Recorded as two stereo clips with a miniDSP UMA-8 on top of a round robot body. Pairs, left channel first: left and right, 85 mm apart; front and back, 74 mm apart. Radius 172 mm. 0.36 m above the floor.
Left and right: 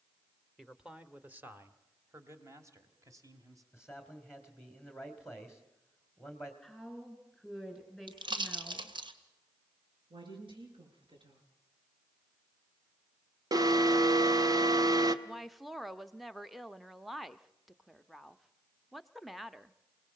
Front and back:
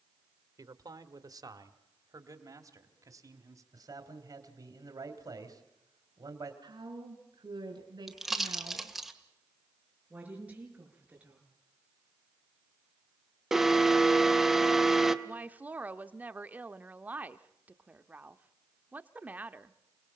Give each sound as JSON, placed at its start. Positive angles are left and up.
{"t": 0.6, "sound": "a man speaking", "azimuth_deg": 180, "distance_m": 1.4}
{"t": 3.7, "sound": "a man speaking", "azimuth_deg": -175, "distance_m": 2.5}
{"t": 6.6, "sound": "a woman speaking", "azimuth_deg": -175, "distance_m": 4.0}
{"t": 8.1, "sound": "a pop", "azimuth_deg": -95, "distance_m": 2.0}
{"t": 10.1, "sound": "a woman speaking", "azimuth_deg": -110, "distance_m": 6.5}
{"t": 13.5, "sound": "an alarm", "azimuth_deg": -95, "distance_m": 1.4}
{"t": 15.2, "sound": "a woman speaking", "azimuth_deg": 180, "distance_m": 1.0}